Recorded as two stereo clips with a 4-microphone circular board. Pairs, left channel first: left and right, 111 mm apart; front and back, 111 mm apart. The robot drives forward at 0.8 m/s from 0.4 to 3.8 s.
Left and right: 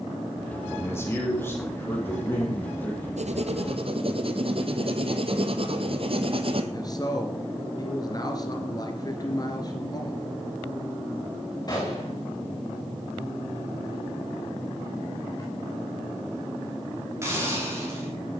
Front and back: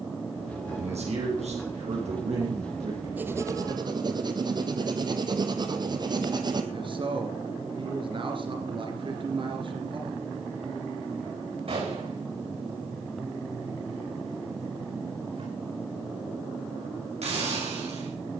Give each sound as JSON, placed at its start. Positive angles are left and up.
{"t": 0.8, "sound": "a man speaking", "azimuth_deg": 160, "distance_m": 5.0}
{"t": 3.2, "sound": "writing", "azimuth_deg": -105, "distance_m": 1.0}
{"t": 6.7, "sound": "a man speaking", "azimuth_deg": 140, "distance_m": 3.0}
{"t": 11.7, "sound": "a gunshot", "azimuth_deg": 145, "distance_m": 7.5}
{"t": 17.2, "sound": "a hiss", "azimuth_deg": -155, "distance_m": 7.0}